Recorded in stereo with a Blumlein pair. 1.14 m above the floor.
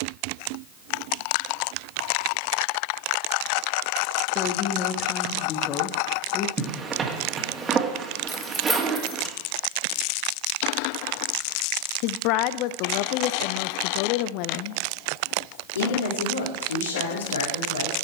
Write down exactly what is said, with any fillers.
There'll be no time to devote to His bride was the loveliest and most devoted of women. Even as he looked, these shadows darkened light.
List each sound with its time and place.
4.3 s a woman speaking: 35° left, 1.3 m
6.6 s a zipper: 20° right, 1.7 m
8.3 s keys jangling: 5° right, 2 m
12.0 s a woman speaking: 45° left, 0.5 m
15.8 s a woman speaking: 65° left, 3 m